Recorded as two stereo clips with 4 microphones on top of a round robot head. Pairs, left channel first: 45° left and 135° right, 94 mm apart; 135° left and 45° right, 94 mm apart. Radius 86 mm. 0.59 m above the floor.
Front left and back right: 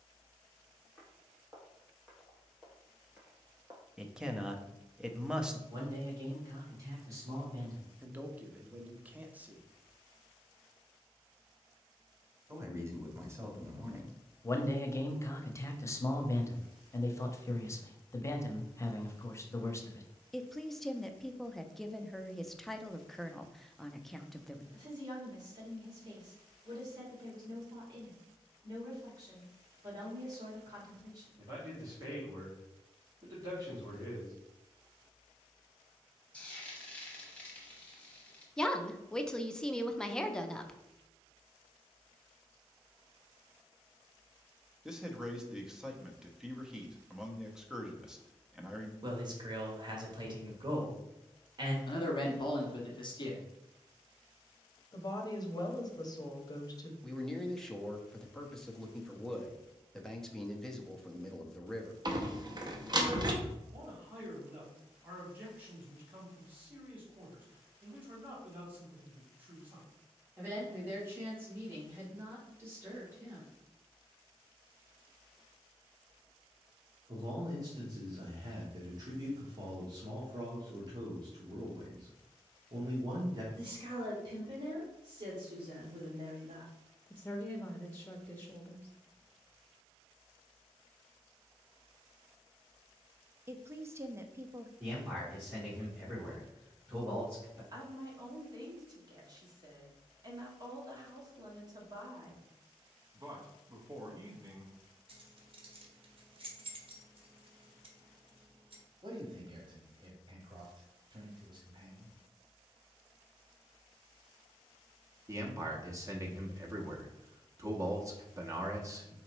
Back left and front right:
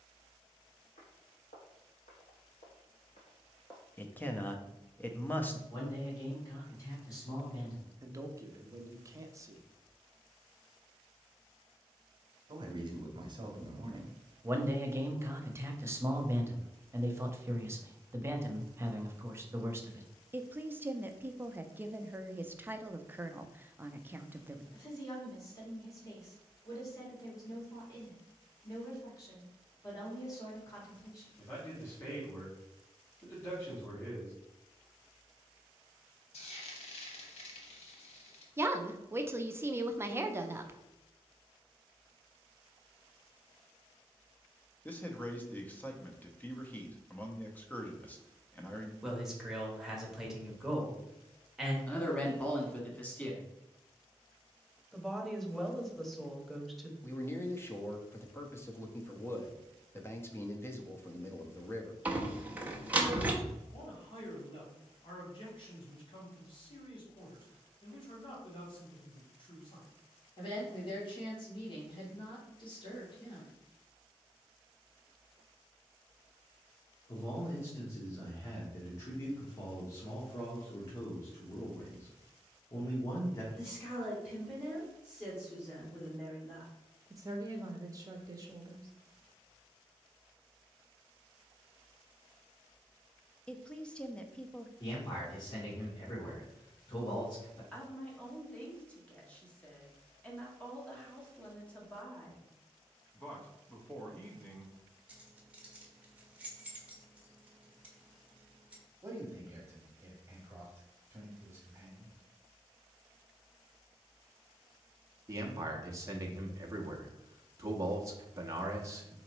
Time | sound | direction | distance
1.0 | footsteps | 135° left | 1.8 m
4.0 | a man speaking | 160° left | 0.7 m
5.7 | a man speaking | 175° left | 2 m
8.0 | a man speaking | 70° right | 0.8 m
12.5 | a man speaking | 75° right | 1.2 m
14.4 | a man speaking | straight ahead | 0.8 m
20.3 | a woman speaking | 35° right | 0.5 m
24.7 | a woman speaking | straight behind | 2.5 m
31.4 | a man speaking | 170° right | 1.9 m
36.3 | frying | 125° left | 0.8 m
38.6 | a woman speaking | 25° right | 0.6 m
44.9 | a man speaking | 155° left | 0.9 m
49.0 | a man speaking | 135° right | 1.5 m
51.9 | a man speaking | 60° left | 1.5 m
54.9 | a woman speaking | 45° left | 1.0 m
57.0 | a man speaking | 125° left | 0.9 m
62.0 | a door slam | 115° right | 0.8 m
63.7 | a man speaking | 155° left | 2 m
70.4 | a woman speaking | 160° left | 2.5 m
77.1 | a man speaking | 170° right | 1.2 m
83.5 | a woman speaking | 170° right | 2 m
87.1 | a woman speaking | 20° right | 0.7 m
93.5 | a woman speaking | 160° right | 0.6 m
94.8 | a man speaking | 170° left | 2.5 m
97.7 | a woman speaking | 155° right | 1.5 m
103.1 | a man speaking | 165° right | 1.1 m
105.1 | keys jangling | 125° right | 1.1 m
109.0 | a man speaking | 110° right | 1.3 m
115.3 | a man speaking | 90° right | 0.9 m